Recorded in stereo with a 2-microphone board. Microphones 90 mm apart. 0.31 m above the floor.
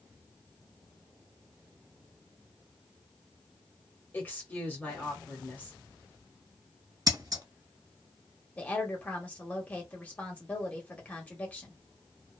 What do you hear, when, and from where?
4.1 s a woman speaking: 20° left (ahead or behind), 1.4 m
7.1 s scissors: 45° right (ahead or behind), 0.7 m
8.6 s a woman speaking: 15° left (ahead or behind), 0.9 m